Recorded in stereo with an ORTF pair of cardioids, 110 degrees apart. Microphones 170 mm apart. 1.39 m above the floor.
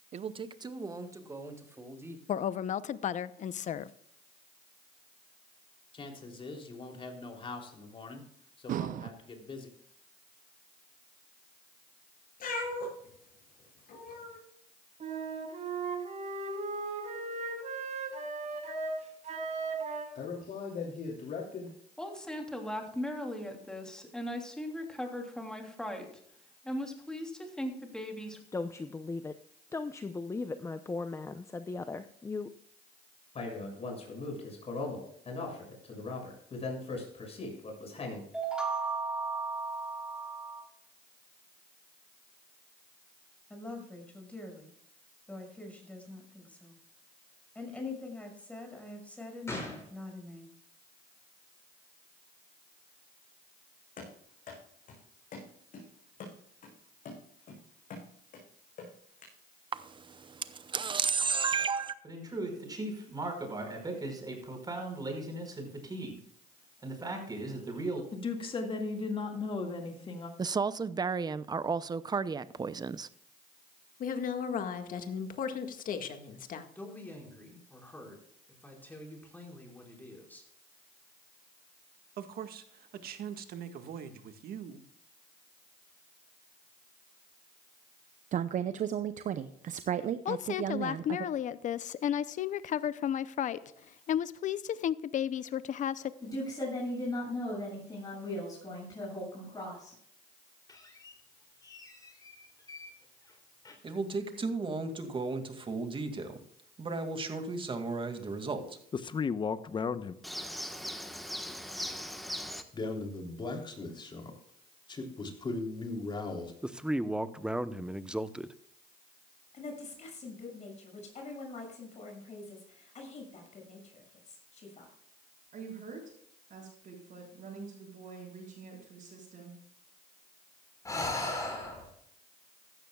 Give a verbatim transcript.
It will take too long to go into full deep. Pour over melted butter and serve. Chances is you won't have no house in the morning, so you won't have to get busy. I replied that he had directed. Old Santa laughed merrily at this, and I soon recovered from my fright, and was pleased to think the babies... Don't you believe it, don't you believe it, my poor man, said the other. You... Philo at once removed his coromo and offered it to the robber, who then first perceived what was hanging. I love Rachel dearly, though I fear she does not think so. And anything I've said, I have said in name, not in name. But in truth, the chief mark of our epoch is a profound laziness and fatigue. And the fact is that the real... The Duke said that he did not know of anything of... The salts of barium are also cardiac poisons. We have now arrived at an important station in Staten. Don't be angry or hurt if I tell you plainly what it is. Of course, a chance to make a voyage with you. John Greenwich was only twenty, a sprightly, Old Santa laughed merrily at this, and I soon recovered from my fright, and was pleased to think the babies were to have such... The Duke said that he did not know of anything on wheels going to Holcombe Cross. It will take too long to go into full detail, but I will shortly summarize the results. The three walked round him. Down in the blacksmith shop, Chip was putting new rowels. The three walked round him and exulted. And that disgusting good nature which everyone likes him for and praises. I hate that good nature of his, she thought. Are you hurt? Asked Bigfoot, running to the boy and reaching out to assist him.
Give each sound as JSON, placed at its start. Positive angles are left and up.
{"t": 0.1, "sound": "a man speaking", "azimuth_deg": -45, "distance_m": 0.6}
{"t": 2.3, "sound": "a woman speaking", "azimuth_deg": 45, "distance_m": 0.8}
{"t": 5.9, "sound": "a man speaking", "azimuth_deg": 30, "distance_m": 3.0}
{"t": 8.7, "sound": "breathing", "azimuth_deg": -55, "distance_m": 0.6}
{"t": 12.4, "sound": "a cat meowing", "azimuth_deg": 55, "distance_m": 7.0}
{"t": 15.0, "sound": "a flute", "azimuth_deg": -45, "distance_m": 5.0}
{"t": 20.1, "sound": "a man speaking", "azimuth_deg": 55, "distance_m": 3.0}
{"t": 22.0, "sound": "a woman speaking", "azimuth_deg": 5, "distance_m": 3.0}
{"t": 28.5, "sound": "a woman speaking", "azimuth_deg": 15, "distance_m": 0.7}
{"t": 33.4, "sound": "a man speaking", "azimuth_deg": 40, "distance_m": 7.0}
{"t": 38.3, "sound": "a chime", "azimuth_deg": -5, "distance_m": 3.0}
{"t": 43.5, "sound": "a woman speaking", "azimuth_deg": 10, "distance_m": 6.0}
{"t": 49.5, "sound": "a gunshot", "azimuth_deg": 15, "distance_m": 6.5}
{"t": 54.0, "sound": "running footsteps", "azimuth_deg": 55, "distance_m": 7.0}
{"t": 59.7, "sound": "a camera shutter", "azimuth_deg": -30, "distance_m": 0.6}
{"t": 62.0, "sound": "a man speaking", "azimuth_deg": -20, "distance_m": 5.0}
{"t": 68.1, "sound": "a woman speaking", "azimuth_deg": 30, "distance_m": 2.0}
{"t": 70.4, "sound": "a woman speaking", "azimuth_deg": -25, "distance_m": 0.6}
{"t": 74.0, "sound": "a woman speaking", "azimuth_deg": 55, "distance_m": 1.8}
{"t": 76.8, "sound": "a man speaking", "azimuth_deg": 10, "distance_m": 5.0}
{"t": 82.2, "sound": "a man speaking", "azimuth_deg": -65, "distance_m": 1.7}
{"t": 88.3, "sound": "a woman speaking", "azimuth_deg": -50, "distance_m": 0.7}
{"t": 90.2, "sound": "a woman speaking", "azimuth_deg": 50, "distance_m": 0.6}
{"t": 96.2, "sound": "a woman speaking", "azimuth_deg": 20, "distance_m": 7.5}
{"t": 100.7, "sound": "a squeak", "azimuth_deg": 25, "distance_m": 3.5}
{"t": 103.8, "sound": "a man speaking", "azimuth_deg": -30, "distance_m": 2.0}
{"t": 108.9, "sound": "a man speaking", "azimuth_deg": 30, "distance_m": 0.8}
{"t": 110.2, "sound": "a bird", "azimuth_deg": 0, "distance_m": 1.3}
{"t": 112.7, "sound": "a man speaking", "azimuth_deg": 30, "distance_m": 3.5}
{"t": 116.6, "sound": "a man speaking", "azimuth_deg": -5, "distance_m": 0.9}
{"t": 119.5, "sound": "a woman speaking", "azimuth_deg": 45, "distance_m": 6.5}
{"t": 125.5, "sound": "a woman speaking", "azimuth_deg": -50, "distance_m": 6.5}
{"t": 130.8, "sound": "breathing", "azimuth_deg": 20, "distance_m": 5.0}